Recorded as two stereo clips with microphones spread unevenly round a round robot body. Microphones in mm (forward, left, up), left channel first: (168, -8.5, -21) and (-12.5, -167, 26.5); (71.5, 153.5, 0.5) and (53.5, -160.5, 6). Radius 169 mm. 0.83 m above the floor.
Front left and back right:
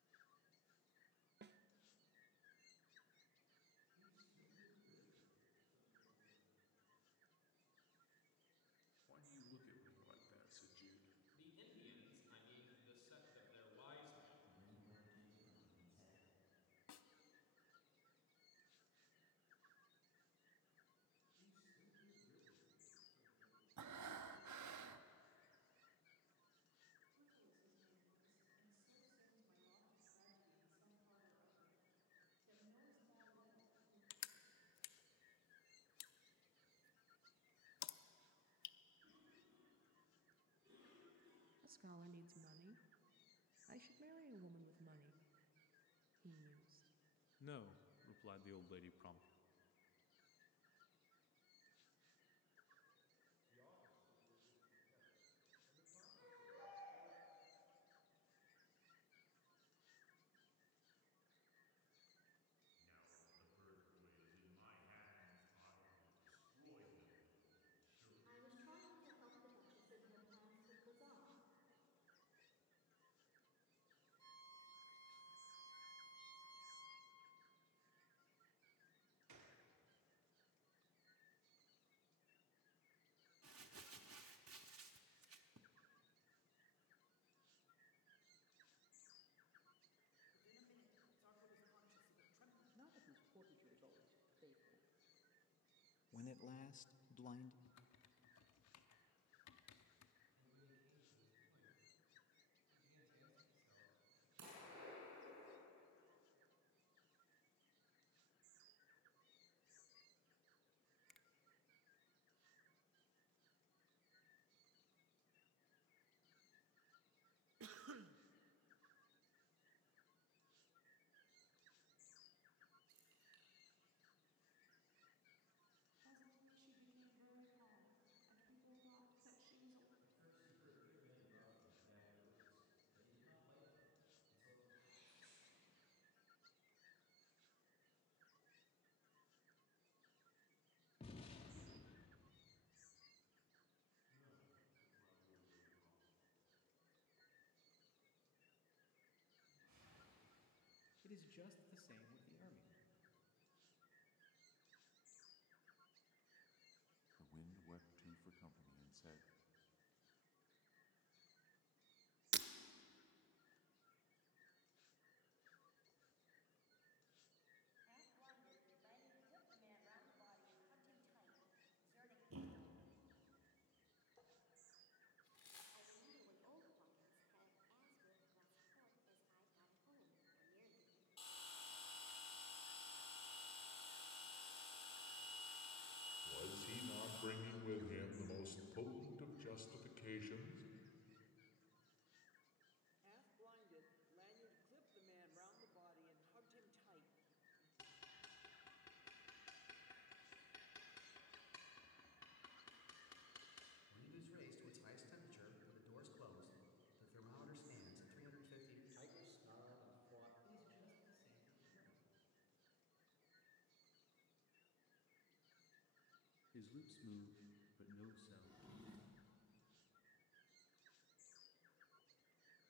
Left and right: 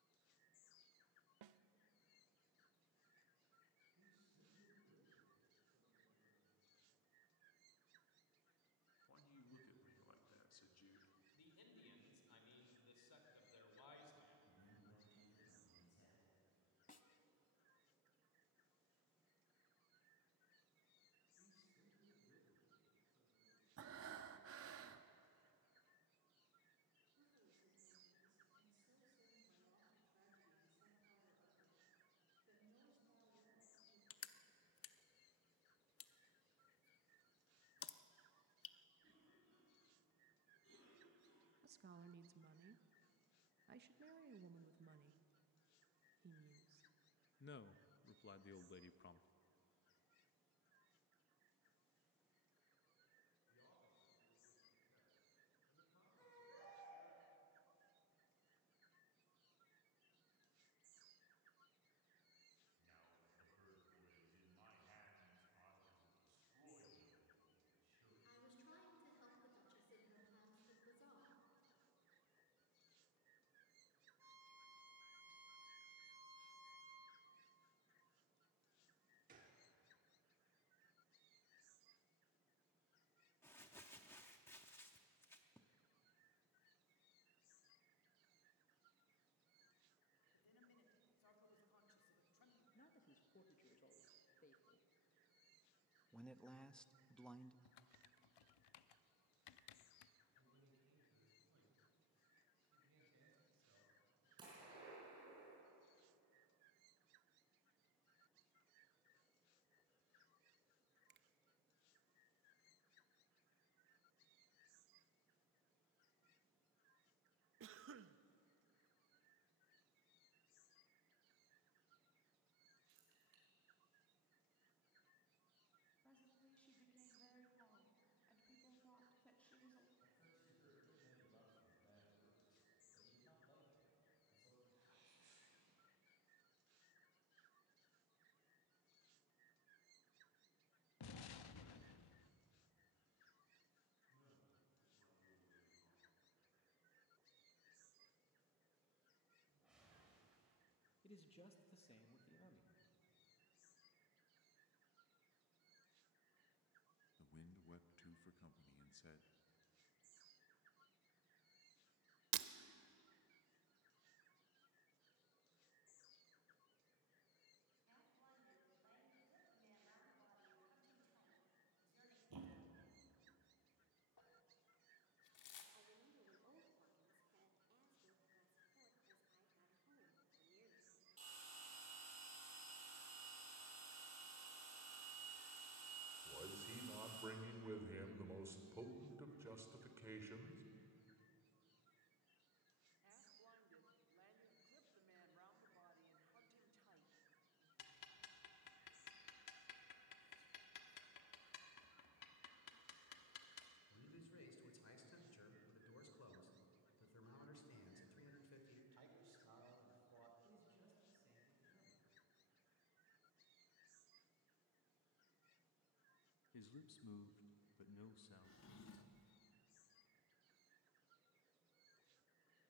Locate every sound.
1.4 s a snare drum: 100° right, 0.6 m
4.0 s a man speaking: 155° right, 10 m
9.1 s a man speaking: 60° left, 1.7 m
11.3 s a man speaking: 80° left, 3.5 m
14.5 s a man speaking: 145° left, 3.5 m
16.9 s a snare drum: 25° left, 1.1 m
21.4 s a man speaking: 5° left, 8 m
23.8 s breathing: 150° right, 0.7 m
27.2 s a woman speaking: 150° right, 2.5 m
34.1 s crushing: 35° left, 0.8 m
39.0 s a cough: 145° left, 9.5 m
41.6 s a woman speaking: 105° right, 0.7 m
47.4 s a man speaking: 40° left, 0.6 m
53.5 s a man speaking: 140° left, 2.5 m
56.2 s a baby crying: 170° left, 5.5 m
62.8 s a man speaking: 115° right, 5.5 m
68.2 s a woman speaking: 145° left, 3 m
74.2 s a violin: 175° right, 3 m
79.3 s a gunshot: 160° right, 1.6 m
83.4 s crumpling: 170° left, 0.6 m
90.3 s a man speaking: 70° left, 2 m
92.7 s a man speaking: 140° left, 1.1 m
96.1 s a man speaking: straight ahead, 0.8 m
97.7 s typing on a keyboard: 85° left, 0.7 m
100.4 s a man speaking: 145° right, 4.5 m
104.4 s a gunshot: 170° right, 6 m
111.1 s a finger snap: 40° right, 1.0 m
117.6 s a cough: 130° right, 0.6 m
122.9 s keys jangling: 140° right, 4.5 m
126.0 s a woman speaking: 170° left, 2 m
130.0 s a man speaking: 165° left, 6 m
134.7 s a sneeze: 135° right, 5 m
141.0 s an explosion: 115° left, 0.6 m
144.1 s a man speaking: 55° left, 6.5 m
149.5 s a whoosh: straight behind, 3 m
151.0 s a man speaking: 20° left, 1.4 m
157.2 s a man speaking: 85° left, 0.6 m
162.3 s breaking glass: 110° right, 0.8 m
167.9 s a woman speaking: 60° right, 6 m
172.3 s a thud: 130° right, 2.5 m
174.2 s crumpling: 125° left, 1.9 m
175.7 s a woman speaking: 160° right, 1.6 m
181.2 s a bell: 25° right, 8.5 m
186.2 s a man speaking: 10° right, 3 m
193.0 s a woman speaking: 75° right, 1.8 m
197.8 s ticking: 120° left, 1.4 m
203.9 s a man speaking: 45° left, 3 m
208.9 s a man speaking: 90° right, 3.5 m
210.4 s a man speaking: 10° right, 8 m
216.5 s a man speaking: 85° left, 0.8 m
218.4 s a drawer: 140° left, 0.8 m